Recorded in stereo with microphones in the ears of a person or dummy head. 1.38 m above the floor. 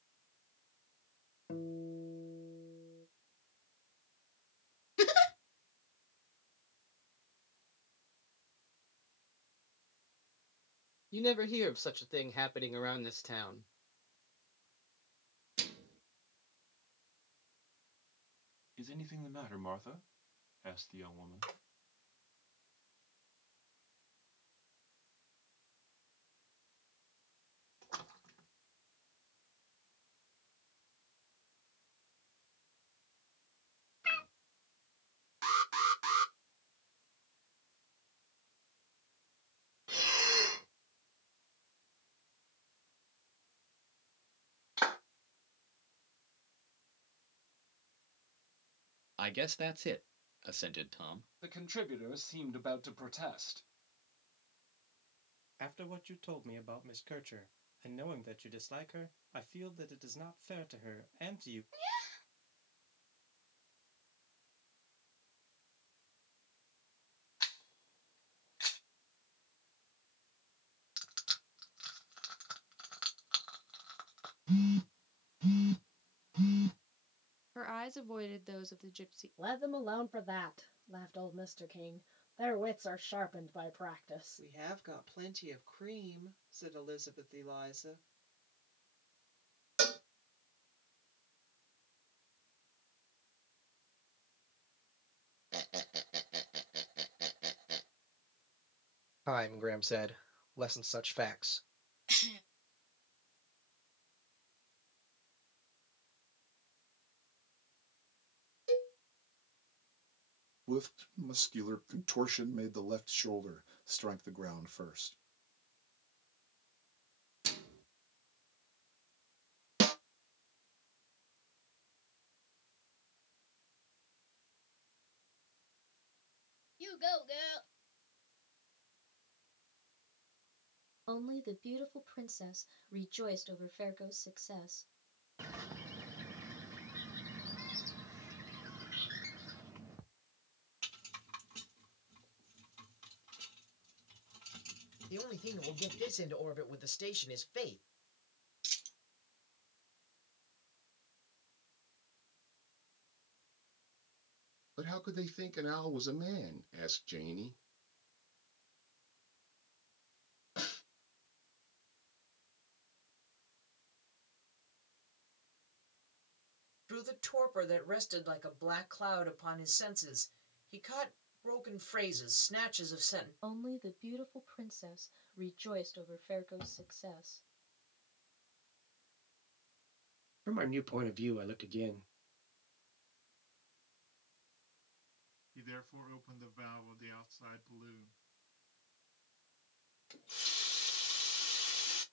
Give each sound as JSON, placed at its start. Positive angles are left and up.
{"t": 1.5, "sound": "a guitar", "side_deg": 45, "distance_m": 0.6}
{"t": 5.0, "sound": "a giggle", "side_deg": 70, "distance_m": 0.5}
{"t": 11.1, "sound": "a man speaking", "side_deg": 15, "distance_m": 0.6}
{"t": 15.6, "sound": "a microwave", "side_deg": -60, "distance_m": 0.5}
{"t": 18.8, "sound": "a man speaking", "side_deg": -20, "distance_m": 1.3}
{"t": 21.4, "sound": "a splash", "side_deg": -65, "distance_m": 1.2}
{"t": 27.8, "sound": "a splash", "side_deg": -60, "distance_m": 1.9}
{"t": 34.0, "sound": "a cat meowing", "side_deg": 0, "distance_m": 1.1}
{"t": 35.4, "sound": "an alarm", "side_deg": -60, "distance_m": 0.7}
{"t": 39.9, "sound": "breathing", "side_deg": -20, "distance_m": 0.5}
{"t": 44.8, "sound": "a clap", "side_deg": -20, "distance_m": 1.3}
{"t": 49.2, "sound": "a man speaking", "side_deg": -55, "distance_m": 0.6}
{"t": 51.4, "sound": "a man speaking", "side_deg": -25, "distance_m": 1.3}
{"t": 55.6, "sound": "a man speaking", "side_deg": -45, "distance_m": 0.8}
{"t": 61.7, "sound": "a gasp", "side_deg": -35, "distance_m": 0.8}
{"t": 67.4, "sound": "a camera shutter", "side_deg": 20, "distance_m": 0.7}
{"t": 71.0, "sound": "crushing", "side_deg": -5, "distance_m": 0.8}
{"t": 74.5, "sound": "a phone buzzing", "side_deg": -45, "distance_m": 1.1}
{"t": 77.5, "sound": "a woman speaking", "side_deg": -5, "distance_m": 0.5}
{"t": 79.4, "sound": "a woman speaking", "side_deg": -15, "distance_m": 1.1}
{"t": 84.4, "sound": "a woman speaking", "side_deg": -55, "distance_m": 1.4}
{"t": 89.8, "sound": "a cowbell", "side_deg": -75, "distance_m": 0.8}
{"t": 95.5, "sound": "a squeak", "side_deg": -50, "distance_m": 0.5}
{"t": 99.3, "sound": "a man speaking", "side_deg": -5, "distance_m": 0.7}
{"t": 102.1, "sound": "a cough", "side_deg": -50, "distance_m": 0.7}
{"t": 108.7, "sound": "a cowbell", "side_deg": -70, "distance_m": 1.8}
{"t": 110.7, "sound": "a man speaking", "side_deg": -60, "distance_m": 0.9}
{"t": 117.4, "sound": "a microwave", "side_deg": -85, "distance_m": 0.8}
{"t": 119.8, "sound": "a snare drum", "side_deg": -70, "distance_m": 0.8}
{"t": 126.8, "sound": "a child speaking", "side_deg": 45, "distance_m": 0.7}
{"t": 131.1, "sound": "a woman speaking", "side_deg": -60, "distance_m": 1.2}
{"t": 135.4, "sound": "a bird", "side_deg": -15, "distance_m": 0.5}
{"t": 140.8, "sound": "a rattle", "side_deg": -40, "distance_m": 1.3}
{"t": 145.1, "sound": "a man speaking", "side_deg": 60, "distance_m": 0.8}
{"t": 148.6, "sound": "a dropped coin", "side_deg": -60, "distance_m": 1.2}
{"t": 154.8, "sound": "a man speaking", "side_deg": -65, "distance_m": 1.1}
{"t": 160.6, "sound": "a snare drum", "side_deg": 60, "distance_m": 0.8}
{"t": 166.9, "sound": "a woman speaking", "side_deg": -65, "distance_m": 1.6}
{"t": 173.4, "sound": "a woman speaking", "side_deg": -25, "distance_m": 1.2}
{"t": 176.6, "sound": "a cupboard door", "side_deg": 30, "distance_m": 0.6}
{"t": 180.5, "sound": "a man speaking", "side_deg": -45, "distance_m": 0.7}
{"t": 185.6, "sound": "a man speaking", "side_deg": -70, "distance_m": 1.9}
{"t": 190.1, "sound": "a running tap", "side_deg": 30, "distance_m": 0.6}